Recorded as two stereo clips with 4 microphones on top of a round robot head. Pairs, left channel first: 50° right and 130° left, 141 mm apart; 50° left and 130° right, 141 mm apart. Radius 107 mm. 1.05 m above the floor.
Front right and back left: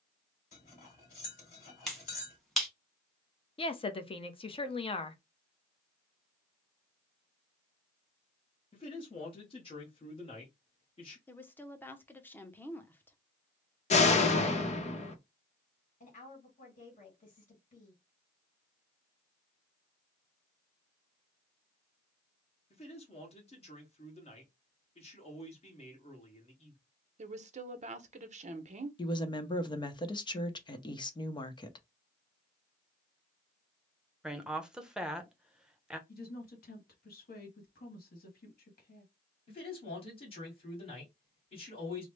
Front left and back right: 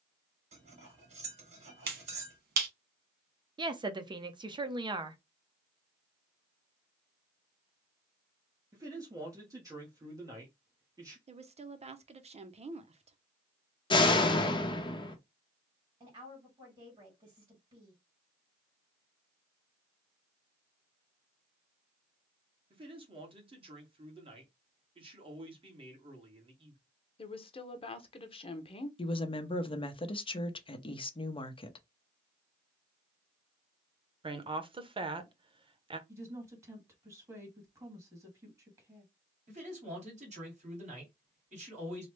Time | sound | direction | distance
0.5 | cutlery clinking | 85° right | 1.8 m
1.9 | a finger snap | 135° right | 1.2 m
3.6 | a woman speaking | 85° right | 0.7 m
8.7 | a man speaking | 75° right | 0.9 m
11.3 | a woman speaking | 120° right | 0.7 m
13.9 | a door slam | 5° right | 0.7 m
16.0 | a woman speaking | 75° right | 1.9 m
22.7 | a man speaking | 85° right | 1.5 m
27.2 | a woman speaking | 95° left | 0.8 m
29.0 | a woman speaking | 5° left | 0.7 m
34.2 | a woman speaking | 145° right | 0.8 m
36.1 | a woman speaking | 60° right | 1.4 m
39.5 | a man speaking | 95° right | 1.8 m